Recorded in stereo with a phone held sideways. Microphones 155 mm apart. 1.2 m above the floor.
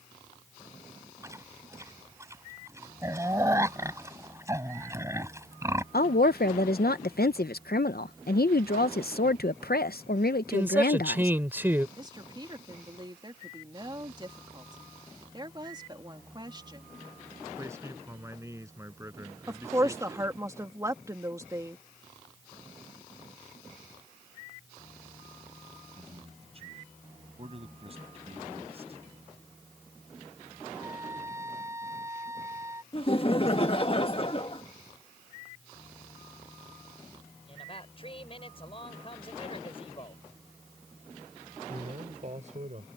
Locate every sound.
1.2 s chewing: 20° right (ahead or behind)
5.9 s a woman speaking: 80° left
10.5 s a man speaking: 15° right (ahead or behind)
12.0 s a woman speaking: 30° right (ahead or behind)
17.6 s a man speaking: 20° right (ahead or behind)
19.5 s a woman speaking: 20° right (ahead or behind)
26.0 s a man speaking: 40° right (ahead or behind)
30.7 s a trumpet: 20° right (ahead or behind)
32.9 s laughter: 35° left (ahead or behind)
37.5 s a man speaking: 35° left (ahead or behind)
41.7 s a man speaking: 50° right (ahead or behind)